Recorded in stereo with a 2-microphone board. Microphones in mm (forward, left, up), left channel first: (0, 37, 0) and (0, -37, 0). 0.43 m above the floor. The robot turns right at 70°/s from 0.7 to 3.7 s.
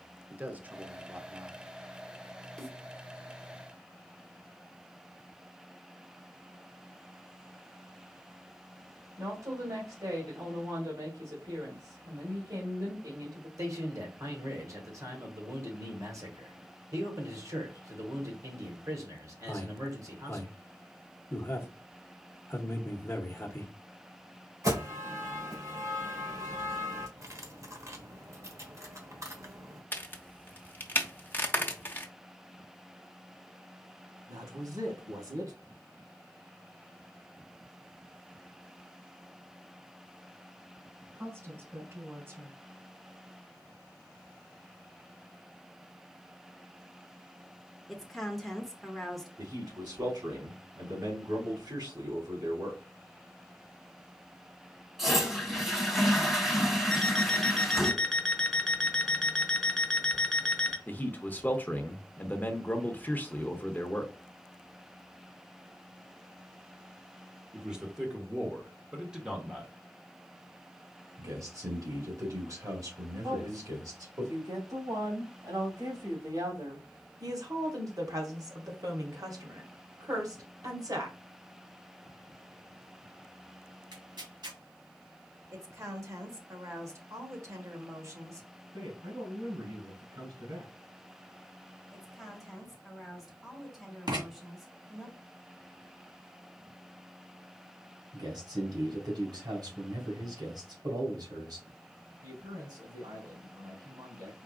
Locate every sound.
0.3 s a man speaking: 20° right (ahead or behind), 0.8 m; by 1.6 s 10° right (ahead or behind), 0.8 m
2.6 s a snare drum: 5° left (ahead or behind), 1.6 m; by 2.8 s 10° left (ahead or behind), 1.6 m
9.2 s a woman speaking: 55° right (ahead or behind), 2 m
13.6 s a man speaking: 50° right (ahead or behind), 1.6 m
19.5 s a man speaking: 35° left (ahead or behind), 0.9 m
24.6 s an alarm: 50° right (ahead or behind), 3 m
27.2 s cutlery clinking: 45° right (ahead or behind), 1.0 m
29.9 s a crack: 30° left (ahead or behind), 0.9 m
34.3 s a man speaking: 60° right (ahead or behind), 3 m
41.1 s a woman speaking: 35° right (ahead or behind), 2 m
47.9 s a woman speaking: centre (ahead or behind), 0.8 m
49.4 s a man speaking: 65° right (ahead or behind), 3 m
55.0 s a toilet flushing: 5° right (ahead or behind), 1.3 m
56.9 s an alarm clock: 10° left (ahead or behind), 0.9 m
60.9 s a man speaking: 25° left (ahead or behind), 0.8 m
67.5 s a man speaking: 10° right (ahead or behind), 1.1 m
71.2 s a man speaking: 50° right (ahead or behind), 2 m
73.2 s a woman speaking: 60° right (ahead or behind), 3 m
77.2 s a woman speaking: 55° right (ahead or behind), 1.6 m
83.9 s tearing paper: 75° right (ahead or behind), 1.8 m
85.5 s a woman speaking: 40° right (ahead or behind), 1.2 m
88.7 s a man speaking: 60° right (ahead or behind), 2 m
91.9 s a woman speaking: 5° right (ahead or behind), 1.5 m
94.1 s writing: 70° right (ahead or behind), 1.8 m
98.1 s a man speaking: 70° right (ahead or behind), 2.5 m
102.2 s a man speaking: 60° right (ahead or behind), 3 m